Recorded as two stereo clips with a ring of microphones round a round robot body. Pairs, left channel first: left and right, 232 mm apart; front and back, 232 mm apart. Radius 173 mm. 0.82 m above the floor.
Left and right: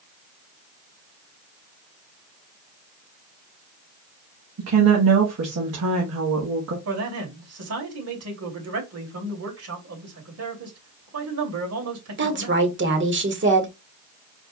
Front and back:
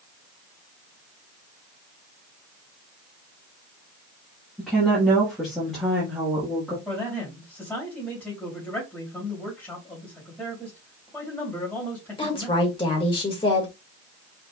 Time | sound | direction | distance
4.6 | a woman speaking | 90° right | 1.2 m
6.8 | a man speaking | 85° right | 2.5 m
12.2 | a woman speaking | 65° right | 1.5 m